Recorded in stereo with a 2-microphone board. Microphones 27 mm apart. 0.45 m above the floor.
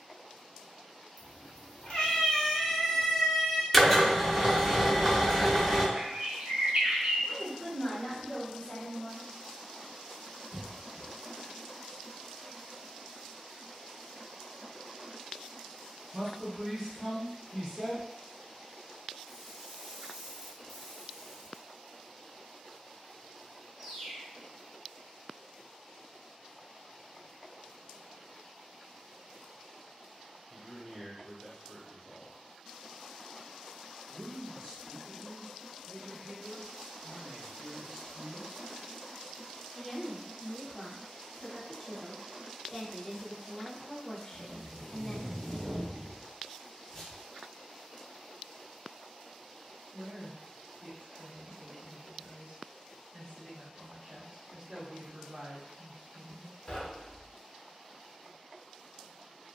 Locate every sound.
1.2 s a cat meowing: 65° left (ahead or behind), 0.9 m; by 3.6 s 5° right (ahead or behind), 1.1 m
3.7 s a drill: 10° left (ahead or behind), 1.0 m
6.0 s a bird: 65° right (ahead or behind), 0.7 m
7.3 s a woman speaking: 35° left (ahead or behind), 1.0 m
10.5 s a cough: 25° right (ahead or behind), 1.0 m
16.1 s a man speaking: 10° right (ahead or behind), 1.0 m
19.3 s crushing: 15° right (ahead or behind), 1.6 m
23.8 s a bird: centre (ahead or behind), 1.8 m
30.5 s a man speaking: 10° left (ahead or behind), 1.3 m
34.1 s a man speaking: 40° left (ahead or behind), 1.7 m
39.8 s a woman speaking: 15° left (ahead or behind), 0.7 m
44.3 s tape being pulled: 15° left (ahead or behind), 0.8 m
49.9 s a woman speaking: 30° right (ahead or behind), 0.9 m
56.7 s knocking: 40° left (ahead or behind), 0.8 m